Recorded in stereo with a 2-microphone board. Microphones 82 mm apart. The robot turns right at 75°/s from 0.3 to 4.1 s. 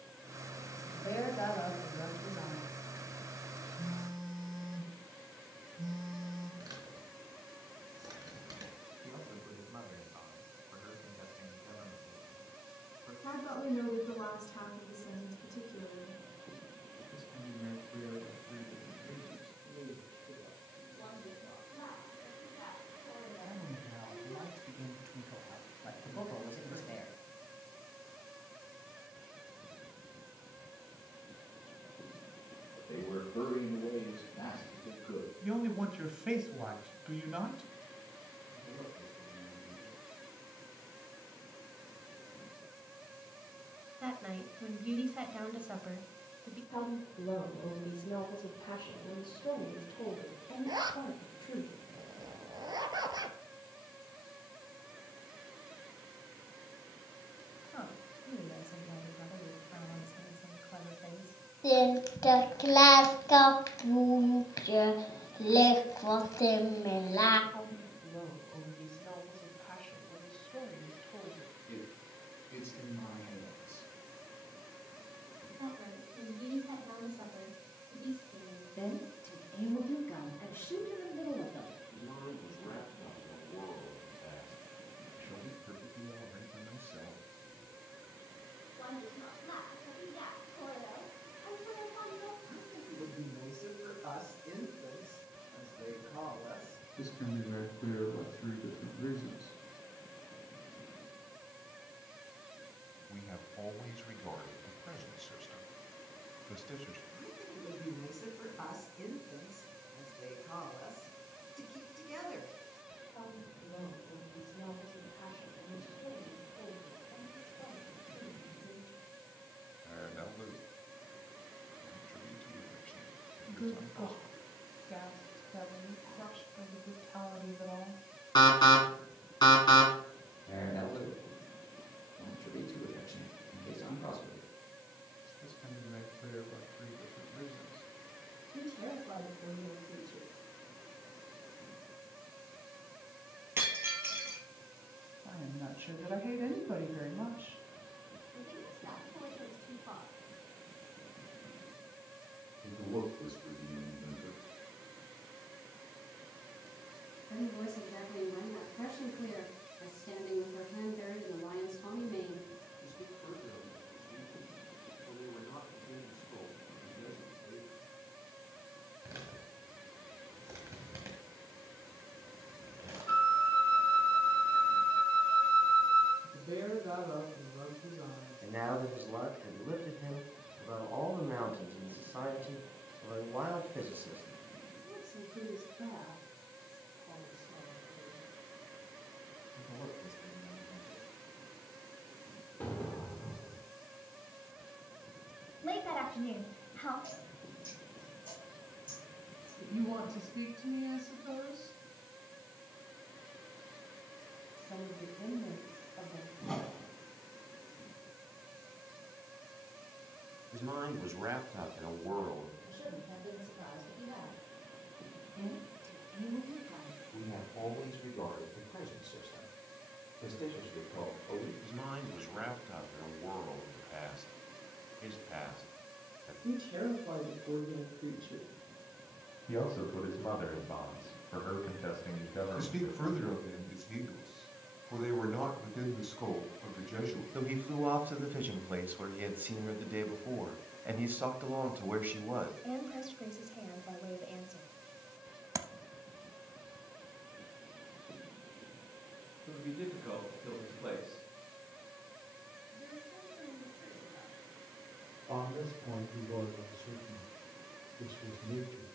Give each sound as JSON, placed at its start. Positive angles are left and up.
{"t": 0.8, "sound": "a woman speaking", "azimuth_deg": 75, "distance_m": 1.8}
{"t": 3.8, "sound": "a phone buzzing", "side_deg": -30, "distance_m": 5.5}
{"t": 6.6, "sound": "a man speaking", "side_deg": -55, "distance_m": 3.0}
{"t": 9.0, "sound": "a man speaking", "side_deg": -35, "distance_m": 1.9}
{"t": 13.2, "sound": "a woman speaking", "side_deg": 50, "distance_m": 2.0}
{"t": 17.1, "sound": "a man speaking", "side_deg": 0, "distance_m": 2.0}
{"t": 19.6, "sound": "a man speaking", "side_deg": -75, "distance_m": 5.0}
{"t": 21.0, "sound": "a woman speaking", "side_deg": 55, "distance_m": 4.0}
{"t": 23.4, "sound": "a man speaking", "side_deg": -35, "distance_m": 1.4}
{"t": 25.8, "sound": "a man speaking", "side_deg": 25, "distance_m": 1.4}
{"t": 32.8, "sound": "a man speaking", "side_deg": 65, "distance_m": 5.0}
{"t": 35.4, "sound": "a man speaking", "side_deg": -10, "distance_m": 1.2}
{"t": 38.5, "sound": "a man speaking", "side_deg": -55, "distance_m": 2.5}
{"t": 44.0, "sound": "a woman speaking", "side_deg": -15, "distance_m": 1.0}
{"t": 46.7, "sound": "a woman speaking", "side_deg": 70, "distance_m": 3.5}
{"t": 50.7, "sound": "a zipper", "side_deg": -60, "distance_m": 0.7}
{"t": 57.6, "sound": "a woman speaking", "side_deg": 30, "distance_m": 1.2}
{"t": 61.6, "sound": "singing", "side_deg": 45, "distance_m": 0.9}
{"t": 67.5, "sound": "a woman speaking", "side_deg": 10, "distance_m": 1.5}
{"t": 71.7, "sound": "a man speaking", "side_deg": 35, "distance_m": 2.5}
{"t": 75.6, "sound": "a woman speaking", "side_deg": -70, "distance_m": 5.0}
{"t": 78.8, "sound": "a woman speaking", "side_deg": 30, "distance_m": 3.0}
{"t": 81.9, "sound": "a man speaking", "side_deg": 50, "distance_m": 3.5}
{"t": 85.1, "sound": "a man speaking", "side_deg": -30, "distance_m": 1.3}
{"t": 88.8, "sound": "a woman speaking", "side_deg": 65, "distance_m": 3.0}
{"t": 92.4, "sound": "a woman speaking", "side_deg": -35, "distance_m": 4.0}
{"t": 97.0, "sound": "a man speaking", "side_deg": 50, "distance_m": 4.5}
{"t": 103.1, "sound": "a man speaking", "side_deg": 0, "distance_m": 0.9}
{"t": 107.1, "sound": "a woman speaking", "side_deg": 0, "distance_m": 2.5}
{"t": 113.1, "sound": "a woman speaking", "side_deg": 55, "distance_m": 4.5}
{"t": 119.8, "sound": "a man speaking", "side_deg": 15, "distance_m": 1.0}
{"t": 123.5, "sound": "a woman speaking", "side_deg": 5, "distance_m": 1.1}
{"t": 128.3, "sound": "an alarm", "side_deg": 65, "distance_m": 2.5}
{"t": 130.5, "sound": "a man speaking", "side_deg": 45, "distance_m": 4.0}
{"t": 135.4, "sound": "a man speaking", "side_deg": 10, "distance_m": 1.3}
{"t": 138.5, "sound": "a woman speaking", "side_deg": -60, "distance_m": 3.5}
{"t": 143.6, "sound": "breaking glass", "side_deg": -30, "distance_m": 2.0}
{"t": 145.2, "sound": "a woman speaking", "side_deg": -30, "distance_m": 1.3}
{"t": 148.3, "sound": "a woman speaking", "side_deg": -40, "distance_m": 2.0}
{"t": 152.6, "sound": "a man speaking", "side_deg": -70, "distance_m": 5.0}
{"t": 157.3, "sound": "a woman speaking", "side_deg": 40, "distance_m": 1.7}
{"t": 162.8, "sound": "a man speaking", "side_deg": 50, "distance_m": 3.0}
{"t": 169.1, "sound": "a man speaking", "side_deg": -40, "distance_m": 1.4}
{"t": 173.1, "sound": "a flute", "side_deg": 20, "distance_m": 2.5}
{"t": 176.2, "sound": "a woman speaking", "side_deg": -55, "distance_m": 2.0}
{"t": 178.4, "sound": "a man speaking", "side_deg": -25, "distance_m": 1.8}
{"t": 184.8, "sound": "a woman speaking", "side_deg": -65, "distance_m": 4.0}
{"t": 189.6, "sound": "a man speaking", "side_deg": 35, "distance_m": 1.7}
{"t": 192.6, "sound": "an explosion", "side_deg": 20, "distance_m": 2.5}
{"t": 195.6, "sound": "a woman speaking", "side_deg": 20, "distance_m": 1.0}
{"t": 197.0, "sound": "dripping", "side_deg": -75, "distance_m": 5.0}
{"t": 199.6, "sound": "a woman speaking", "side_deg": -60, "distance_m": 3.0}
{"t": 204.6, "sound": "a woman speaking", "side_deg": 25, "distance_m": 1.6}
{"t": 206.4, "sound": "a whoosh", "side_deg": 5, "distance_m": 0.8}
{"t": 210.5, "sound": "a man speaking", "side_deg": -40, "distance_m": 1.1}
{"t": 212.7, "sound": "a woman speaking", "side_deg": -70, "distance_m": 5.0}
{"t": 215.4, "sound": "a woman speaking", "side_deg": -30, "distance_m": 2.5}
{"t": 217.1, "sound": "a man speaking", "side_deg": 55, "distance_m": 4.5}
{"t": 221.6, "sound": "a man speaking", "side_deg": -10, "distance_m": 1.2}
{"t": 226.4, "sound": "a woman speaking", "side_deg": -70, "distance_m": 3.0}
{"t": 229.5, "sound": "a man speaking", "side_deg": 35, "distance_m": 1.4}
{"t": 232.6, "sound": "a man speaking", "side_deg": -5, "distance_m": 1.7}
{"t": 237.3, "sound": "a man speaking", "side_deg": -25, "distance_m": 0.9}
{"t": 242.6, "sound": "a woman speaking", "side_deg": -5, "distance_m": 1.2}
{"t": 245.6, "sound": "tapping", "side_deg": -45, "distance_m": 0.5}
{"t": 249.5, "sound": "a man speaking", "side_deg": -10, "distance_m": 3.0}
{"t": 252.7, "sound": "a woman speaking", "side_deg": -35, "distance_m": 4.5}
{"t": 255.3, "sound": "a man speaking", "side_deg": -65, "distance_m": 4.5}